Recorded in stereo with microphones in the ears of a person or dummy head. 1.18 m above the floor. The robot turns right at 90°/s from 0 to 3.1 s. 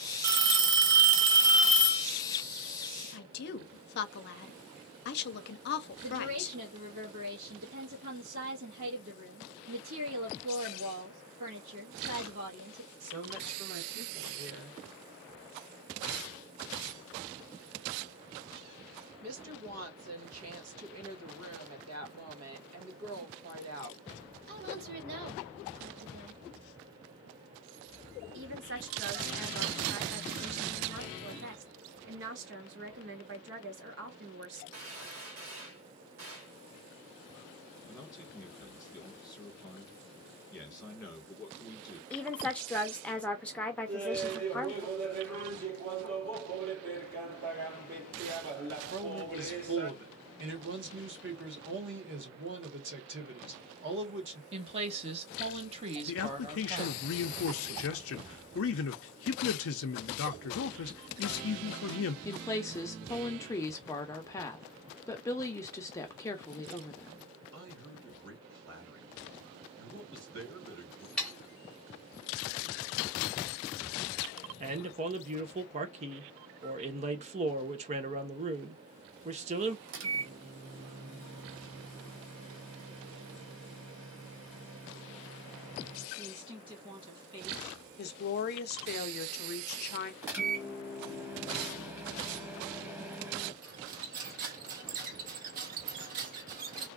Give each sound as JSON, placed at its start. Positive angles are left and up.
{"t": 0.2, "sound": "a phone ringing", "azimuth_deg": -130, "distance_m": 1.0}
{"t": 3.0, "sound": "a woman speaking", "side_deg": 50, "distance_m": 0.7}
{"t": 6.0, "sound": "a woman speaking", "side_deg": -85, "distance_m": 1.4}
{"t": 13.0, "sound": "a woman speaking", "side_deg": -60, "distance_m": 1.7}
{"t": 19.2, "sound": "a woman speaking", "side_deg": -85, "distance_m": 1.2}
{"t": 24.5, "sound": "a woman speaking", "side_deg": -55, "distance_m": 1.5}
{"t": 28.3, "sound": "a woman speaking", "side_deg": -65, "distance_m": 1.2}
{"t": 34.7, "sound": "a gunshot", "side_deg": -60, "distance_m": 1.7}
{"t": 37.9, "sound": "a man speaking", "side_deg": 5, "distance_m": 1.2}
{"t": 42.1, "sound": "a woman speaking", "side_deg": 5, "distance_m": 0.6}
{"t": 43.9, "sound": "laughter", "side_deg": -65, "distance_m": 1.5}
{"t": 48.9, "sound": "a man speaking", "side_deg": -60, "distance_m": 1.4}
{"t": 54.5, "sound": "a woman speaking", "side_deg": -35, "distance_m": 1.3}
{"t": 56.1, "sound": "a man speaking", "side_deg": 65, "distance_m": 0.5}
{"t": 62.2, "sound": "a woman speaking", "side_deg": 10, "distance_m": 0.7}
{"t": 67.5, "sound": "a man speaking", "side_deg": -70, "distance_m": 1.8}
{"t": 71.2, "sound": "sawing", "side_deg": 5, "distance_m": 0.8}
{"t": 74.6, "sound": "a man speaking", "side_deg": -40, "distance_m": 0.8}
{"t": 79.9, "sound": "a microwave", "side_deg": -70, "distance_m": 1.0}
{"t": 86.2, "sound": "a woman speaking", "side_deg": -25, "distance_m": 1.3}
{"t": 88.0, "sound": "a woman speaking", "side_deg": 45, "distance_m": 0.6}
{"t": 90.2, "sound": "a microwave", "side_deg": -10, "distance_m": 0.9}
{"t": 93.6, "sound": "cutlery clinking", "side_deg": -45, "distance_m": 1.0}